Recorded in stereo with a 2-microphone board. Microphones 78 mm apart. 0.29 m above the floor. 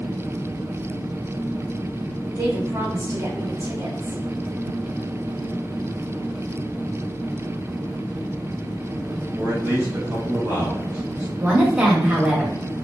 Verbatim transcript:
David promised to get me the tickets. For at least a couple of hours. One of them, however,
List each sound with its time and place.
2.4 s a woman speaking: 35° right (ahead or behind), 1.6 m
9.3 s a man speaking: 30° right (ahead or behind), 1.7 m
11.4 s a woman speaking: 20° right (ahead or behind), 1.1 m